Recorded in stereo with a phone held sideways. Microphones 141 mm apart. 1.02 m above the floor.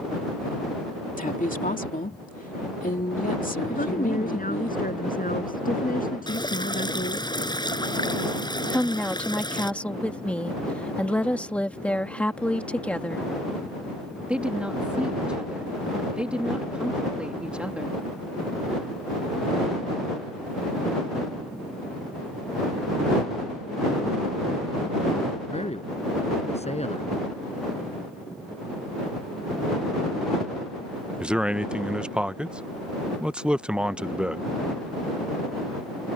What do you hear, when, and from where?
1.2 s a woman speaking: 70° left (ahead or behind)
3.7 s a woman speaking: 80° left
6.3 s dripping: 30° left (ahead or behind)
8.7 s a woman speaking: 10° left (ahead or behind)
14.3 s a woman speaking: 10° right (ahead or behind)
25.5 s a man speaking: 50° left (ahead or behind)
31.2 s a man speaking: 5° right (ahead or behind)